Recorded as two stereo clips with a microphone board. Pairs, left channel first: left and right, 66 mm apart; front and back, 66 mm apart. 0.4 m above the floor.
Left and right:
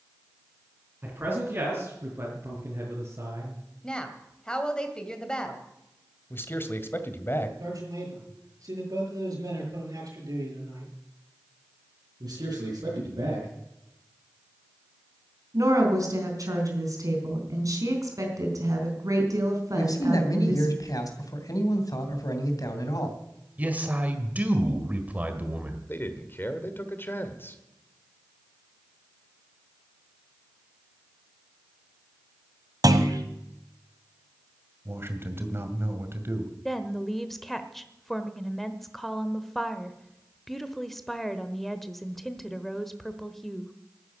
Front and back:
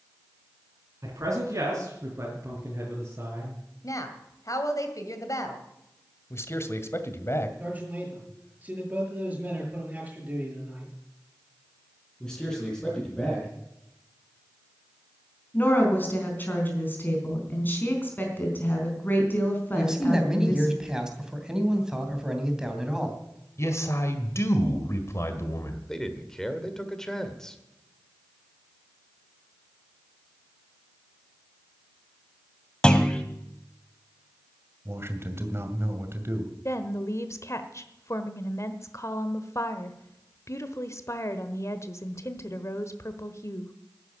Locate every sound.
1.0 s a man speaking: 140° right, 3.5 m; by 3.6 s 125° right, 5 m
3.8 s a woman speaking: 15° left, 2.5 m
6.3 s a man speaking: 40° left, 1.7 m
7.6 s a man speaking: 115° right, 7.5 m
12.2 s a man speaking: 80° right, 5 m
15.5 s a woman speaking: 60° right, 4.5 m
19.7 s a man speaking: 100° left, 3 m
23.6 s a man speaking: 30° right, 1.9 m
25.9 s a man speaking: 75° left, 1.7 m
32.8 s a clunk: 75° right, 1.6 m
34.9 s a man speaking: 135° right, 2 m
36.6 s a woman speaking: 5° left, 1.1 m